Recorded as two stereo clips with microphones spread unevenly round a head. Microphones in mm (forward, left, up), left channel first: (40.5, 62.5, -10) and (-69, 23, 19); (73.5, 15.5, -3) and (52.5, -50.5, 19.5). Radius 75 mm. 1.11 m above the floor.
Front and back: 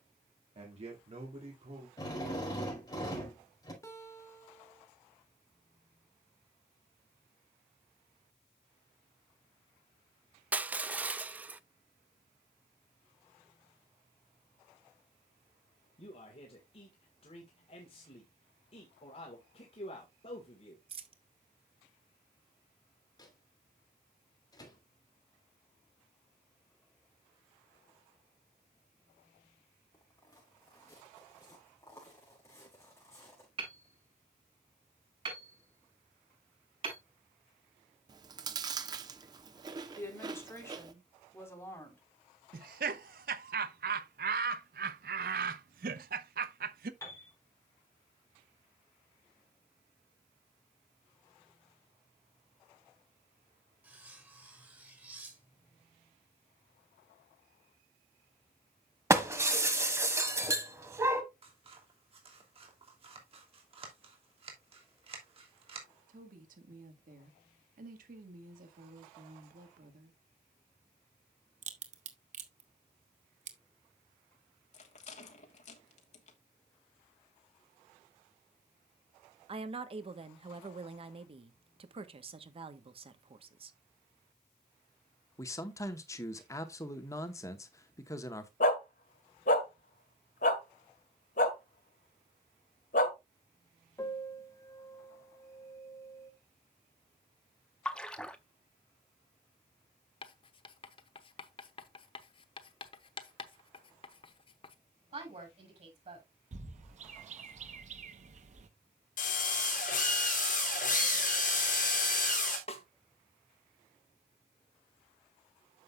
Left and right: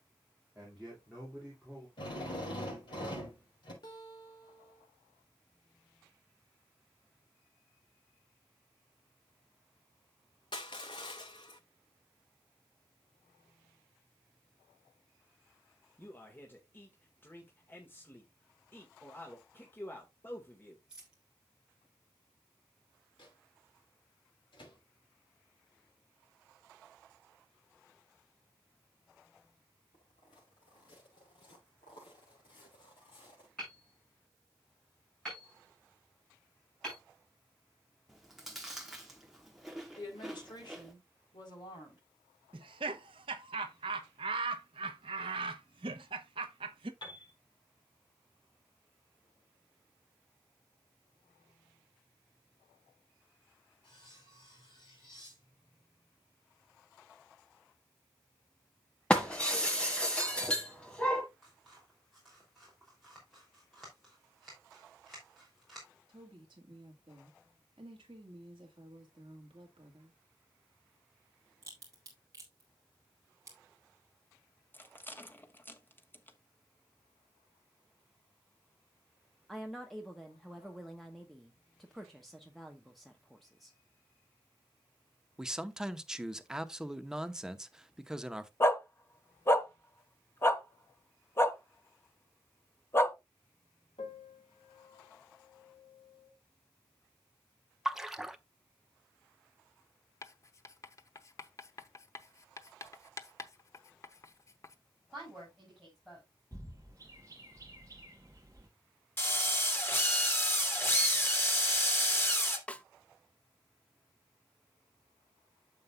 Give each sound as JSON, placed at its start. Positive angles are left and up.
{"t": 0.6, "sound": "a man speaking", "azimuth_deg": 165, "distance_m": 2.0}
{"t": 2.0, "sound": "a drill", "azimuth_deg": 80, "distance_m": 5.0}
{"t": 3.8, "sound": "a guitar", "azimuth_deg": 85, "distance_m": 2.0}
{"t": 10.5, "sound": "crushing", "azimuth_deg": 130, "distance_m": 0.6}
{"t": 16.0, "sound": "a man speaking", "azimuth_deg": 25, "distance_m": 1.5}
{"t": 20.9, "sound": "a dropped coin", "azimuth_deg": 180, "distance_m": 1.1}
{"t": 23.2, "sound": "a microwave", "azimuth_deg": 75, "distance_m": 2.5}
{"t": 29.9, "sound": "footsteps", "azimuth_deg": 85, "distance_m": 6.0}
{"t": 33.6, "sound": "hammering", "azimuth_deg": 160, "distance_m": 6.5}
{"t": 38.1, "sound": "chewing", "azimuth_deg": -175, "distance_m": 0.8}
{"t": 39.9, "sound": "a woman speaking", "azimuth_deg": 85, "distance_m": 4.0}
{"t": 42.5, "sound": "laughter", "azimuth_deg": -140, "distance_m": 0.7}
{"t": 47.0, "sound": "a piano", "azimuth_deg": 85, "distance_m": 5.0}
{"t": 53.8, "sound": "cutlery clinking", "azimuth_deg": 125, "distance_m": 3.0}
{"t": 59.1, "sound": "breaking glass", "azimuth_deg": 170, "distance_m": 1.2}
{"t": 61.4, "sound": "scissors", "azimuth_deg": 160, "distance_m": 3.0}
{"t": 66.1, "sound": "a woman speaking", "azimuth_deg": -160, "distance_m": 1.7}
{"t": 71.6, "sound": "a crack", "azimuth_deg": -175, "distance_m": 1.3}
{"t": 74.7, "sound": "a rattle", "azimuth_deg": 20, "distance_m": 1.3}
{"t": 79.5, "sound": "a woman speaking", "azimuth_deg": 155, "distance_m": 1.1}
{"t": 85.4, "sound": "a man speaking", "azimuth_deg": -10, "distance_m": 0.9}
{"t": 88.6, "sound": "a dog barking", "azimuth_deg": 10, "distance_m": 1.3}
{"t": 94.0, "sound": "a piano", "azimuth_deg": 90, "distance_m": 1.4}
{"t": 97.8, "sound": "a splash", "azimuth_deg": -85, "distance_m": 0.5}
{"t": 100.2, "sound": "writing", "azimuth_deg": 40, "distance_m": 0.8}
{"t": 105.1, "sound": "a woman speaking", "azimuth_deg": 165, "distance_m": 6.5}
{"t": 106.5, "sound": "a bird", "azimuth_deg": 180, "distance_m": 1.0}
{"t": 109.2, "sound": "a drill", "azimuth_deg": 15, "distance_m": 2.5}
{"t": 112.7, "sound": "a snare drum", "azimuth_deg": -15, "distance_m": 0.7}